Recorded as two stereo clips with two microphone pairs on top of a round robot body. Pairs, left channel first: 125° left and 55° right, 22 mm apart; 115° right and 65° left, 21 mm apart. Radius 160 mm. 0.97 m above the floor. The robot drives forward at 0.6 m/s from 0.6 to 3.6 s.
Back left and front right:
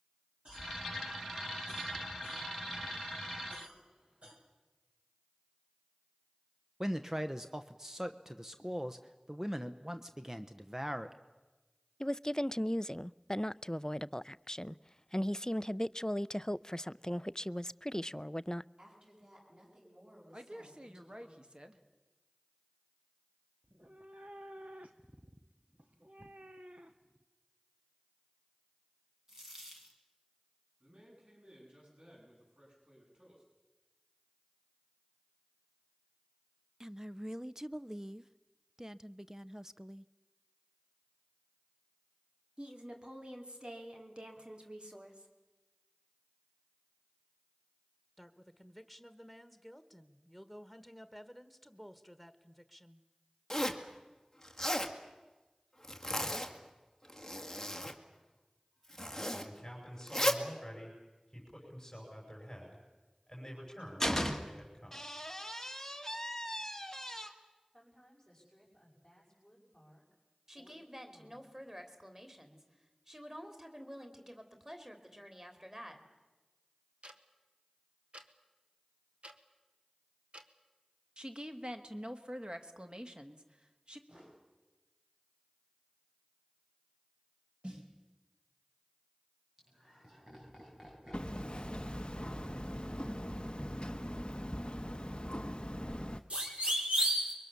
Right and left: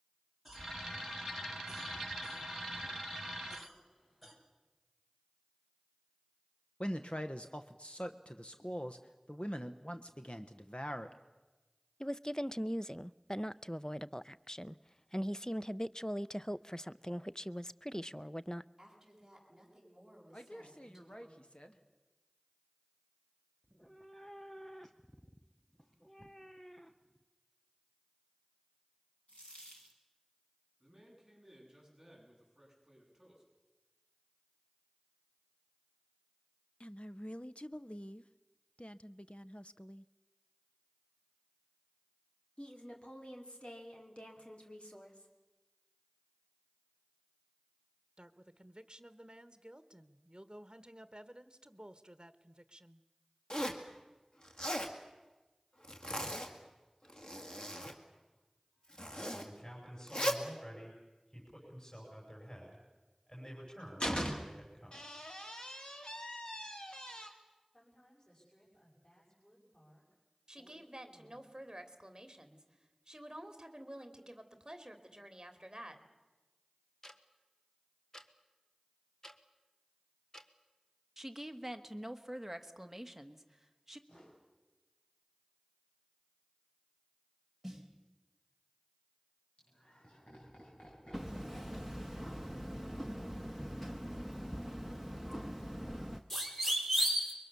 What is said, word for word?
When the traders offered soap to the squaws, the women at once began to devour it. He was given to musing, but not to avoidable action, and he seemed habitually to hope for something which he was pretty sure would not. After that, nothing more was I dare say you're right, he said. The man came in just then with a fresh plate of toast. Am I really to believe? Danton began huskily. He is Napoleon's stay and Danton's resource. Start with a conviction of the man's guilt, and you'll go hunting up evidence to bolster that conviction. When Captain saw them ready, he put himself at their head, and they returned as they had come. Sometimes the strip of basswood bark. She gave vent to no further exclamations. She would almost have been willing to give up the pleasure of the journey after that. She gave vent to no further exclamations. She...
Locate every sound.
0.5 s a cough: 25° right, 9.5 m; by 4.3 s 35° right, 8 m
6.8 s a man speaking: 115° right, 1.1 m
12.0 s a woman speaking: 175° right, 0.5 m
18.8 s a woman speaking: 10° right, 8 m
20.3 s a man speaking: 90° right, 2.0 m
23.6 s a cat meowing: 60° right, 0.6 m
29.3 s a dropped coin: 120° right, 1.2 m
30.8 s a man speaking: 15° right, 9 m
36.8 s a woman speaking: 115° right, 0.6 m
42.6 s a woman speaking: 90° right, 3 m
48.2 s a woman speaking: 35° left, 1.5 m
53.5 s a zipper: 160° right, 2 m
59.3 s a man speaking: 165° right, 6 m
64.0 s a door slam: 155° right, 1.8 m
67.7 s a woman speaking: 160° right, 6 m
70.5 s a woman speaking: 10° left, 3.5 m
77.0 s ticking: 45° right, 1.8 m
81.2 s a woman speaking: 10° right, 1.8 m
84.1 s a whoosh: 95° right, 4.5 m
87.6 s a snare drum: 15° right, 2.5 m
89.6 s laughter: 120° right, 7 m
91.1 s hammering: 170° left, 0.5 m
96.3 s a siren: 35° right, 5.5 m; by 97.3 s 25° right, 5.5 m